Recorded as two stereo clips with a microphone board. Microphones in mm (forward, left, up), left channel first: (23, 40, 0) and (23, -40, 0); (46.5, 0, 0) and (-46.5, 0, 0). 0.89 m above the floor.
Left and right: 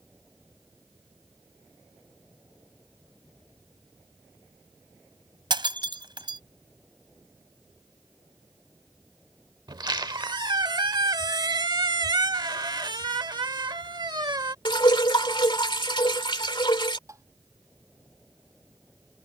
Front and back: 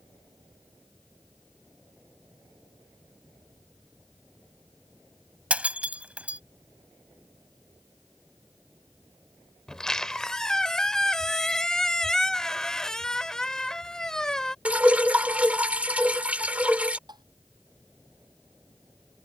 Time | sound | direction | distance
5.5 | breaking glass | 105° right | ?
9.7 | a squeak | 80° right | ?
14.7 | dripping | 105° left | ?
17.1 | dishes clattering | 140° right | ?